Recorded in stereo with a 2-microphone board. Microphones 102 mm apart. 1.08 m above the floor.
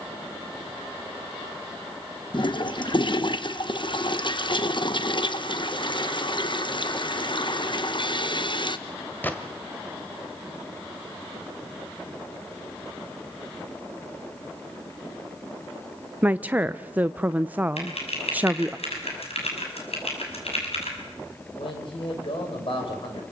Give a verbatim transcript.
My turf, though Provençal, shall be... When he had gone about a hundred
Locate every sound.
2.3 s a toilet flushing: 50° left (ahead or behind), 1.1 m
9.2 s a gunshot: 20° left (ahead or behind), 2.0 m
16.2 s a woman speaking: 15° right (ahead or behind), 0.6 m
17.8 s typing on a keyboard: 85° left, 7 m
21.5 s a man speaking: 60° left (ahead or behind), 5.5 m